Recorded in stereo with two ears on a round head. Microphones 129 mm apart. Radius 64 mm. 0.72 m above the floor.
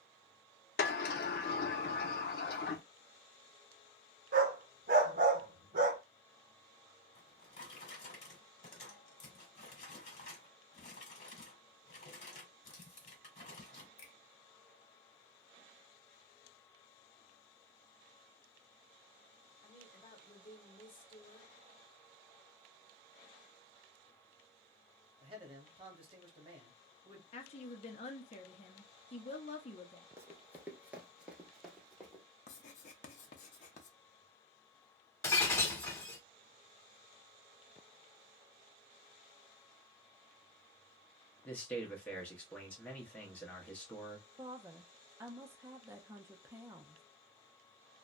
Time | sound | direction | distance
0.8 | a sliding door | 75° left (ahead or behind) | 0.5 m
4.3 | a dog barking | 60° right (ahead or behind) | 0.7 m
7.2 | a drawer | 50° left (ahead or behind) | 1.4 m
14.0 | a finger snap | 45° left (ahead or behind) | 0.8 m
19.6 | a woman speaking | 30° left (ahead or behind) | 1.3 m
25.2 | a man speaking | 40° right (ahead or behind) | 1.1 m
27.3 | a woman speaking | 45° left (ahead or behind) | 0.6 m
30.2 | running footsteps | 15° right (ahead or behind) | 0.7 m
32.5 | writing | 55° left (ahead or behind) | 0.6 m
35.2 | breaking glass | 20° left (ahead or behind) | 1.0 m
41.5 | a man speaking | 10° left (ahead or behind) | 0.9 m
44.4 | a woman speaking | 20° right (ahead or behind) | 0.5 m